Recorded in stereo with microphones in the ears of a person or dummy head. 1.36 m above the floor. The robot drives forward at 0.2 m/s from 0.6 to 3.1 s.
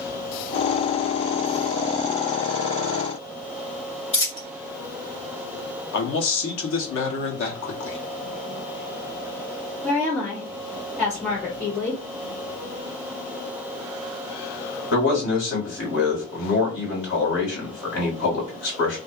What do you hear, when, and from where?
4.1 s a dropped coin: 35° left (ahead or behind), 1.7 m
5.9 s a man speaking: 65° left (ahead or behind), 0.8 m
9.8 s a woman speaking: 10° left (ahead or behind), 1.5 m
14.9 s a man speaking: 65° left (ahead or behind), 1.7 m